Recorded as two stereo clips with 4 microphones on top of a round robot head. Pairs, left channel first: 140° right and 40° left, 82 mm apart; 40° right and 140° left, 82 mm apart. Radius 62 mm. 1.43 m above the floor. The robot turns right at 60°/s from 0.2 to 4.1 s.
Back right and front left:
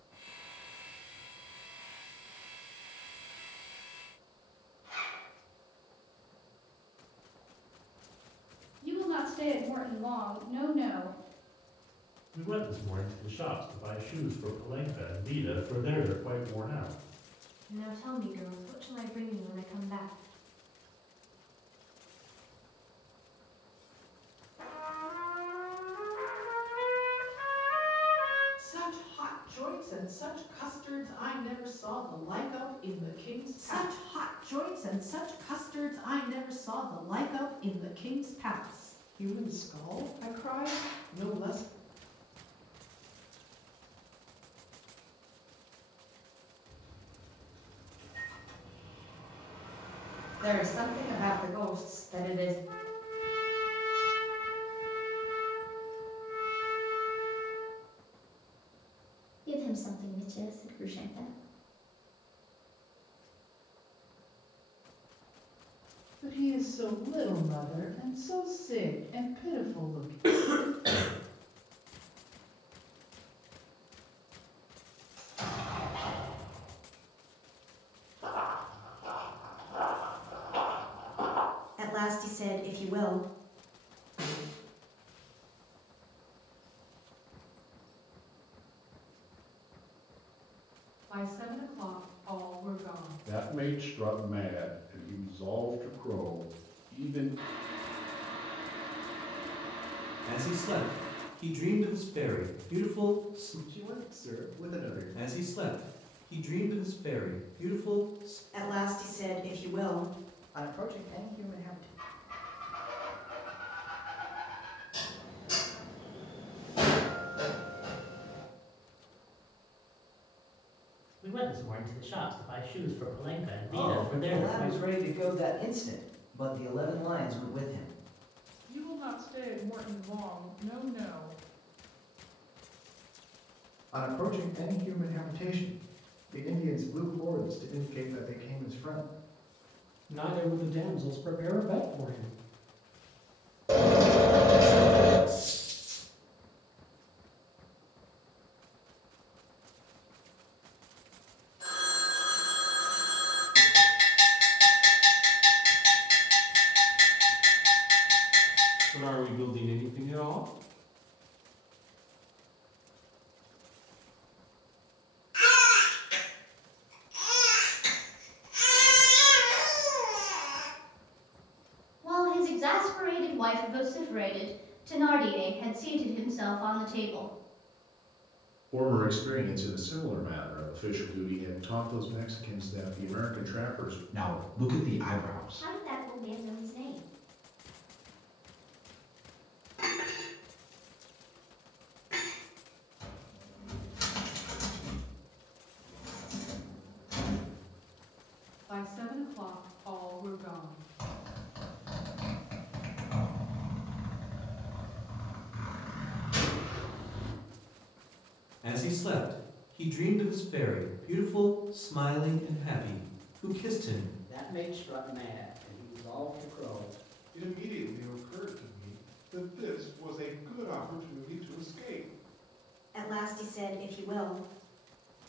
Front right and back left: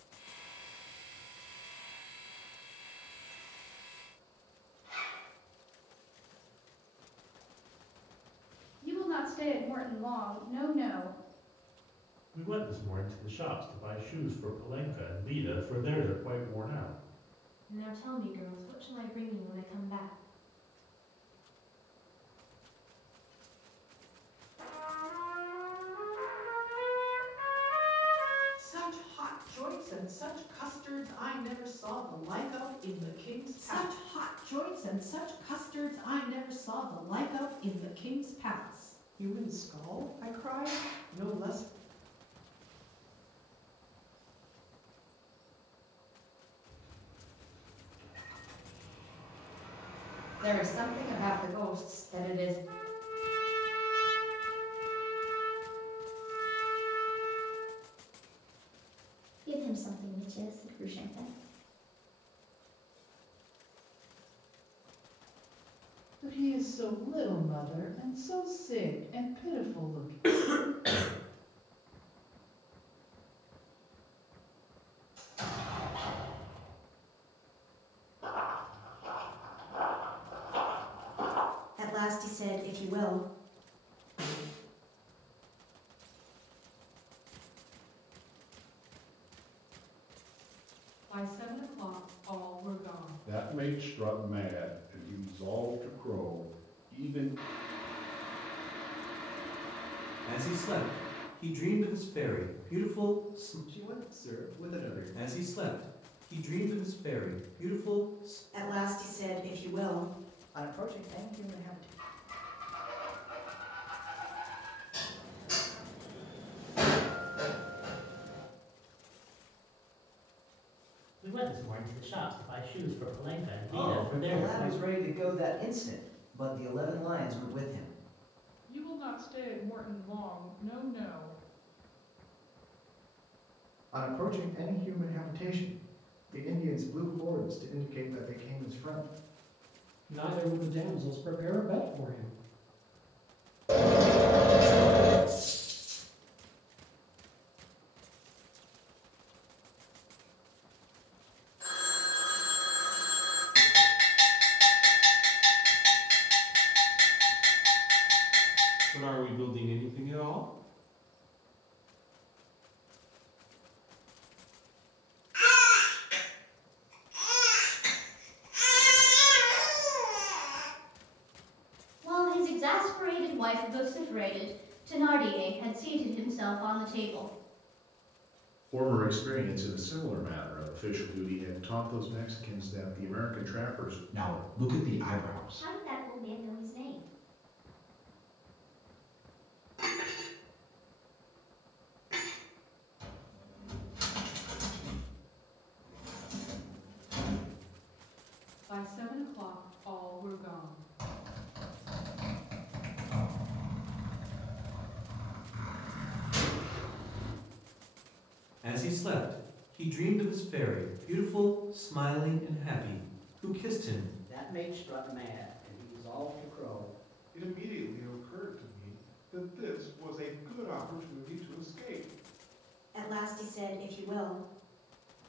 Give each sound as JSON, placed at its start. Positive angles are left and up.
{"t": 4.8, "sound": "a zipper", "azimuth_deg": -65, "distance_m": 1.1}
{"t": 8.8, "sound": "a woman speaking", "azimuth_deg": 25, "distance_m": 0.6}
{"t": 12.3, "sound": "a man speaking", "azimuth_deg": 125, "distance_m": 0.8}
{"t": 17.7, "sound": "a woman speaking", "azimuth_deg": -45, "distance_m": 1.0}
{"t": 24.6, "sound": "a trumpet", "azimuth_deg": 160, "distance_m": 1.1}
{"t": 28.6, "sound": "a woman speaking", "azimuth_deg": -160, "distance_m": 1.1}
{"t": 33.6, "sound": "a woman speaking", "azimuth_deg": -45, "distance_m": 1.0}
{"t": 39.2, "sound": "a woman speaking", "azimuth_deg": -165, "distance_m": 0.6}
{"t": 40.6, "sound": "crushing", "azimuth_deg": 125, "distance_m": 1.5}
{"t": 46.7, "sound": "a microwave", "azimuth_deg": 65, "distance_m": 0.8}
{"t": 50.4, "sound": "a woman speaking", "azimuth_deg": 100, "distance_m": 0.8}
{"t": 52.7, "sound": "a trumpet", "azimuth_deg": -145, "distance_m": 1.7}
{"t": 59.5, "sound": "a woman speaking", "azimuth_deg": 170, "distance_m": 0.8}
{"t": 66.2, "sound": "a woman speaking", "azimuth_deg": -85, "distance_m": 0.5}
{"t": 70.2, "sound": "a cough", "azimuth_deg": 35, "distance_m": 0.6}
{"t": 75.2, "sound": "an explosion", "azimuth_deg": 135, "distance_m": 1.1}
{"t": 78.2, "sound": "running footsteps", "azimuth_deg": 50, "distance_m": 1.8}
{"t": 81.8, "sound": "a woman speaking", "azimuth_deg": 100, "distance_m": 0.6}
{"t": 84.2, "sound": "a snare drum", "azimuth_deg": -10, "distance_m": 1.1}
{"t": 91.1, "sound": "a woman speaking", "azimuth_deg": -25, "distance_m": 0.8}
{"t": 93.3, "sound": "a man speaking", "azimuth_deg": 125, "distance_m": 0.6}
{"t": 97.4, "sound": "boiling", "azimuth_deg": 40, "distance_m": 0.5}
{"t": 100.3, "sound": "a man speaking", "azimuth_deg": 30, "distance_m": 0.6}
{"t": 103.7, "sound": "a man speaking", "azimuth_deg": -10, "distance_m": 0.5}
{"t": 105.2, "sound": "a man speaking", "azimuth_deg": -90, "distance_m": 0.6}
{"t": 108.5, "sound": "a woman speaking", "azimuth_deg": 140, "distance_m": 1.0}
{"t": 110.5, "sound": "a man speaking", "azimuth_deg": -80, "distance_m": 0.6}
{"t": 112.0, "sound": "a squeak", "azimuth_deg": -65, "distance_m": 0.7}
{"t": 114.9, "sound": "dishes clattering", "azimuth_deg": -115, "distance_m": 0.5}
{"t": 121.2, "sound": "a man speaking", "azimuth_deg": 140, "distance_m": 0.9}
{"t": 123.7, "sound": "a man speaking", "azimuth_deg": -170, "distance_m": 1.0}
{"t": 128.7, "sound": "a woman speaking", "azimuth_deg": -10, "distance_m": 0.5}
{"t": 133.9, "sound": "a man speaking", "azimuth_deg": 175, "distance_m": 0.8}
{"t": 140.1, "sound": "a man speaking", "azimuth_deg": 140, "distance_m": 1.3}
{"t": 143.7, "sound": "a drill", "azimuth_deg": 85, "distance_m": 0.7}
{"t": 145.3, "sound": "a dropped coin", "azimuth_deg": 120, "distance_m": 1.1}
{"t": 151.6, "sound": "a phone ringing", "azimuth_deg": -110, "distance_m": 0.6}
{"t": 153.6, "sound": "a bell", "azimuth_deg": -120, "distance_m": 0.8}
{"t": 158.9, "sound": "a man speaking", "azimuth_deg": 145, "distance_m": 1.3}
{"t": 165.3, "sound": "a baby crying", "azimuth_deg": -110, "distance_m": 0.7}
{"t": 172.0, "sound": "a woman speaking", "azimuth_deg": 135, "distance_m": 1.2}
{"t": 178.7, "sound": "a man speaking", "azimuth_deg": 70, "distance_m": 0.7}
{"t": 184.1, "sound": "a man speaking", "azimuth_deg": 120, "distance_m": 1.0}
{"t": 185.6, "sound": "a woman speaking", "azimuth_deg": 155, "distance_m": 0.9}
{"t": 189.8, "sound": "cutlery clinking", "azimuth_deg": 165, "distance_m": 0.5}
{"t": 193.0, "sound": "a cupboard door", "azimuth_deg": 170, "distance_m": 1.0}
{"t": 198.7, "sound": "a woman speaking", "azimuth_deg": -65, "distance_m": 0.8}
{"t": 201.0, "sound": "a zipper", "azimuth_deg": 150, "distance_m": 1.1}
{"t": 206.3, "sound": "a gunshot", "azimuth_deg": -155, "distance_m": 1.3}
{"t": 208.6, "sound": "a man speaking", "azimuth_deg": -145, "distance_m": 0.8}
{"t": 214.3, "sound": "a man speaking", "azimuth_deg": -105, "distance_m": 0.6}
{"t": 217.3, "sound": "a man speaking", "azimuth_deg": 75, "distance_m": 0.7}
{"t": 222.9, "sound": "a woman speaking", "azimuth_deg": 145, "distance_m": 1.0}